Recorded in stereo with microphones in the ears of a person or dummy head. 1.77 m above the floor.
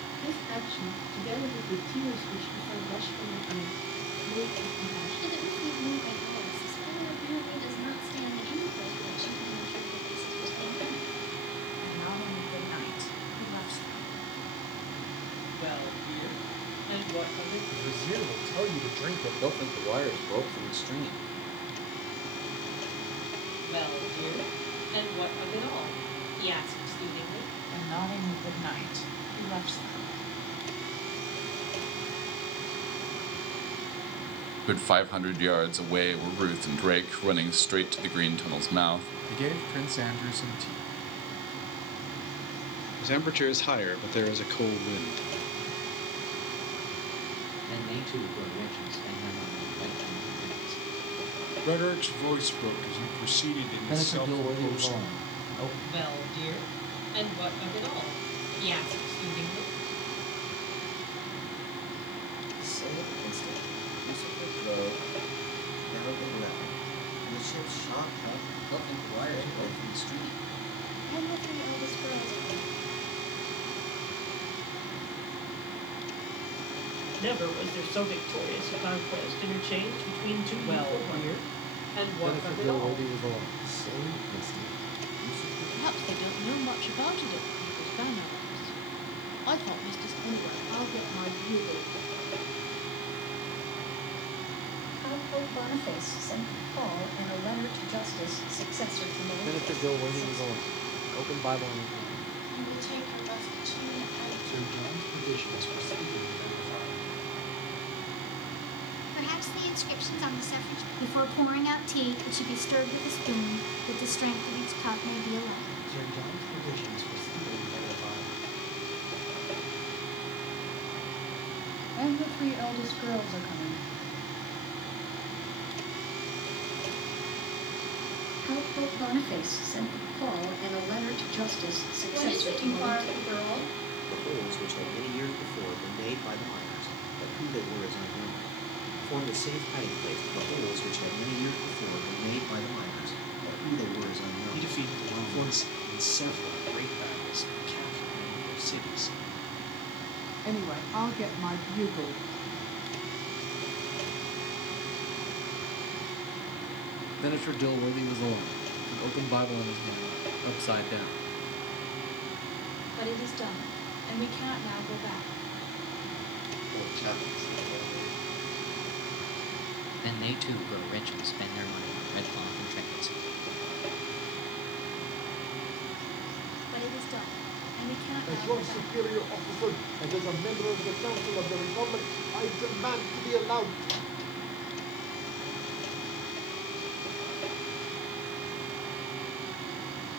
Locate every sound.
0.2 s a woman speaking: 5° right (ahead or behind), 6.5 m
5.2 s a woman speaking: 40° left (ahead or behind), 5 m
11.8 s a woman speaking: 55° left (ahead or behind), 1.5 m
15.5 s a woman speaking: 40° left (ahead or behind), 3.5 m
17.7 s a man speaking: 25° right (ahead or behind), 0.8 m
19.4 s a man speaking: 10° right (ahead or behind), 0.8 m
23.6 s a woman speaking: 15° left (ahead or behind), 4 m
27.7 s a woman speaking: 5° left (ahead or behind), 5 m
34.7 s a man speaking: 50° right (ahead or behind), 0.6 m
39.3 s a man speaking: 45° right (ahead or behind), 0.7 m
43.0 s a man speaking: 45° left (ahead or behind), 0.6 m
47.7 s a man speaking: 25° left (ahead or behind), 4 m
51.6 s a man speaking: 40° left (ahead or behind), 1.1 m
53.9 s a man speaking: centre (ahead or behind), 1.7 m
55.8 s a woman speaking: centre (ahead or behind), 6.5 m
62.6 s a man speaking: 55° left (ahead or behind), 1.9 m
68.7 s a man speaking: 70° left (ahead or behind), 2.5 m
71.1 s a woman speaking: 35° left (ahead or behind), 1.8 m
77.2 s a man speaking: 10° left (ahead or behind), 5.5 m
80.6 s a woman speaking: 10° left (ahead or behind), 1.4 m
82.2 s a man speaking: 20° right (ahead or behind), 0.7 m
83.6 s a man speaking: 10° right (ahead or behind), 1.4 m
85.8 s a woman speaking: 50° left (ahead or behind), 0.7 m
90.2 s a woman speaking: 55° left (ahead or behind), 2.5 m
95.0 s a woman speaking: 20° left (ahead or behind), 3 m
99.5 s a man speaking: 10° right (ahead or behind), 0.6 m
102.5 s a woman speaking: 35° left (ahead or behind), 5.5 m
104.5 s a man speaking: 35° left (ahead or behind), 4.5 m
109.2 s a woman speaking: 65° left (ahead or behind), 1.4 m
111.0 s a woman speaking: 75° left (ahead or behind), 1.3 m
115.9 s a man speaking: 10° left (ahead or behind), 5.5 m
122.0 s a woman speaking: 5° left (ahead or behind), 2.5 m
128.4 s a woman speaking: 10° right (ahead or behind), 4 m
132.1 s a woman speaking: 5° left (ahead or behind), 5 m
134.1 s a man speaking: 10° left (ahead or behind), 1.1 m
140.3 s a man speaking: 75° left (ahead or behind), 2 m
144.5 s a man speaking: 30° left (ahead or behind), 1.8 m
150.4 s a woman speaking: centre (ahead or behind), 2 m
157.2 s a man speaking: 50° left (ahead or behind), 0.8 m
163.0 s a woman speaking: 20° left (ahead or behind), 3 m
166.7 s a man speaking: 50° left (ahead or behind), 3.5 m
170.0 s a man speaking: 65° left (ahead or behind), 0.8 m
176.7 s a woman speaking: 40° left (ahead or behind), 1.3 m
178.3 s a man speaking: centre (ahead or behind), 1.1 m
183.8 s a microwave: 35° left (ahead or behind), 2.0 m